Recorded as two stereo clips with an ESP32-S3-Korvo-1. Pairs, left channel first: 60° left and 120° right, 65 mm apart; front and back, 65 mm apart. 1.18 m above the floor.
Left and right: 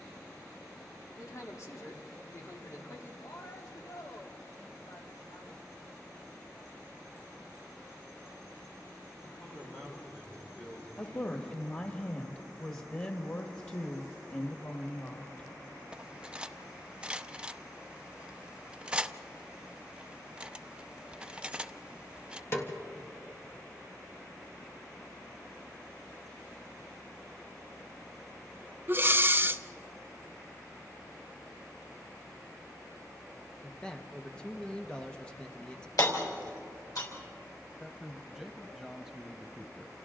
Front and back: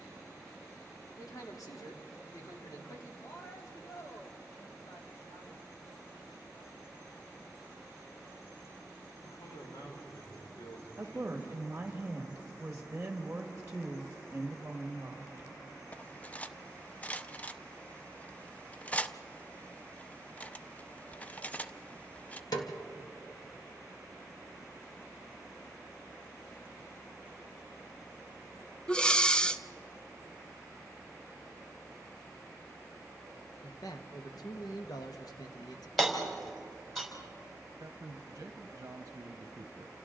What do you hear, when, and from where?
1.2 s a man speaking: 25° left, 3 m
3.2 s a woman speaking: 40° left, 2.5 m
9.2 s a man speaking: 15° right, 5 m
11.0 s a woman speaking: 110° left, 1.5 m
15.9 s cutlery clinking: 55° right, 0.5 m
22.5 s a snare drum: 10° left, 2 m
28.9 s breathing: 70° right, 0.6 m
33.6 s a man speaking: 15° right, 1.0 m
36.0 s hammering: 90° left, 3.5 m
37.8 s a man speaking: 150° left, 0.9 m